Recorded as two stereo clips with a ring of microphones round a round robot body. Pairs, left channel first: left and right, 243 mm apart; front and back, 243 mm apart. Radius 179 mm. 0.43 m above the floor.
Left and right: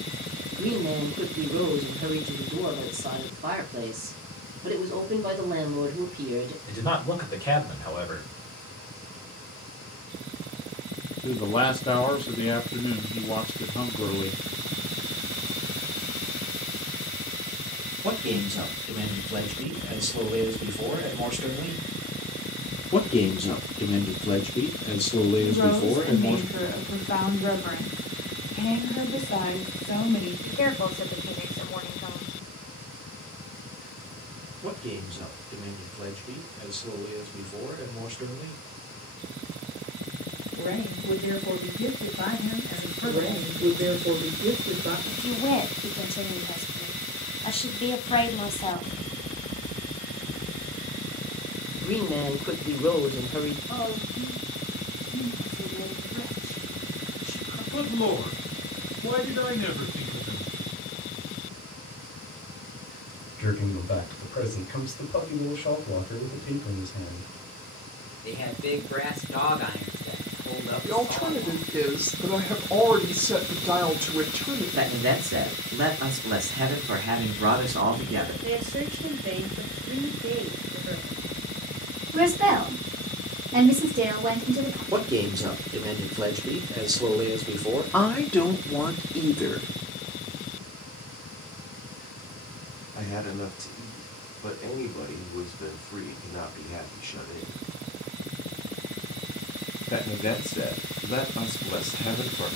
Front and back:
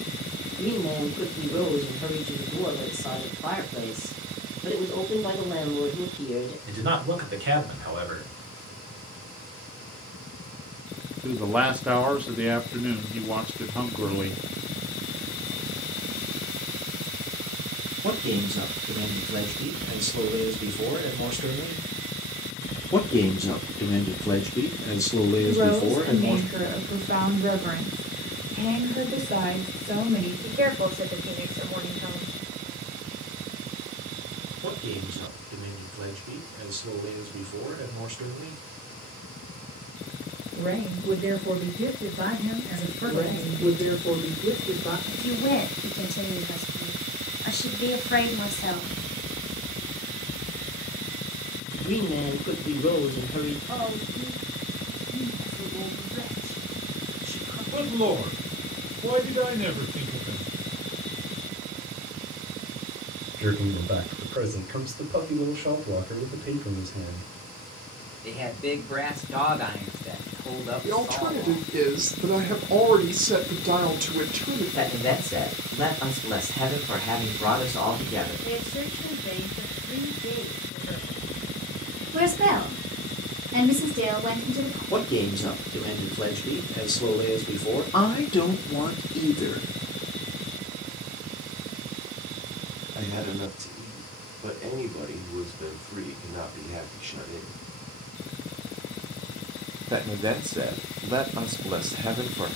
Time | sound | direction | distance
0.5 | a woman speaking | 90° right | 1.2 m
6.7 | a man speaking | 160° left | 2.0 m
11.2 | a man speaking | 105° left | 0.9 m
18.0 | a man speaking | 150° right | 1.7 m
22.9 | a man speaking | 65° left | 0.9 m
25.4 | a woman speaking | 140° left | 2.5 m
30.4 | a woman speaking | 135° left | 2.5 m
34.6 | a man speaking | 160° right | 1.4 m
40.5 | a woman speaking | 140° left | 2.5 m
43.0 | a woman speaking | 70° right | 1.7 m
45.1 | a woman speaking | 30° left | 1.1 m
51.8 | a woman speaking | 15° left | 1.0 m
53.7 | a woman speaking | 110° left | 1.4 m
57.7 | a man speaking | 120° left | 2.0 m
63.4 | a man speaking | 135° left | 2.5 m
68.2 | a man speaking | 95° left | 1.7 m
70.8 | a woman speaking | 165° right | 1.0 m
74.8 | a man speaking | 80° right | 1.1 m
78.4 | a woman speaking | 70° right | 1.5 m
82.1 | a woman speaking | 130° right | 1.4 m
84.9 | a man speaking | 40° right | 1.3 m
87.9 | a woman speaking | 15° left | 0.8 m
93.0 | a man speaking | 125° left | 2 m
99.9 | a man speaking | 120° left | 0.9 m